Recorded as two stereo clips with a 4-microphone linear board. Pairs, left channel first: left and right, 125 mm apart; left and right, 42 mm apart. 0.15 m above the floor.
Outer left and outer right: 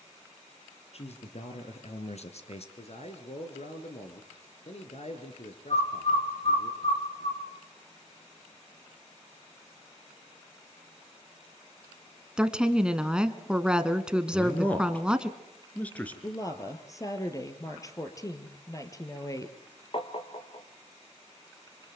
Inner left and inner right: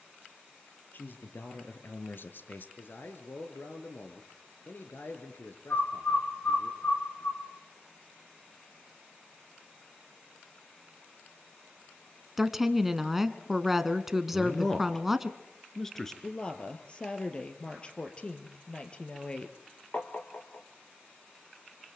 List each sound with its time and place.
0.9 s a man speaking: 55° left (ahead or behind), 3.5 m
2.8 s a man speaking: 55° left (ahead or behind), 3 m
5.7 s a bird: 55° left (ahead or behind), 5 m
12.4 s a woman speaking: 5° right (ahead or behind), 1.2 m
14.3 s a man speaking: 10° left (ahead or behind), 2.5 m
16.2 s a woman speaking: 25° left (ahead or behind), 2.5 m
19.9 s tapping: 45° left (ahead or behind), 1.4 m